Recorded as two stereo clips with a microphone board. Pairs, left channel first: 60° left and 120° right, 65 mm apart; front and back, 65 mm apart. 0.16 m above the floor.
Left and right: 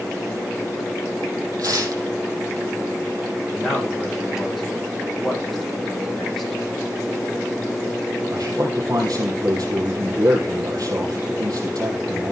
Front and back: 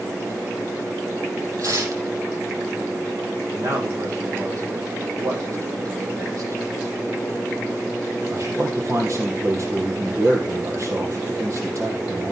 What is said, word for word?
Now the question was, what is next? I should want to find some place where we can barricade ourselves against attack.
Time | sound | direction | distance
1.6 | tearing paper | 145° right | 5 m
3.5 | a man speaking | 145° left | 6.5 m
8.3 | a man speaking | 140° right | 4.5 m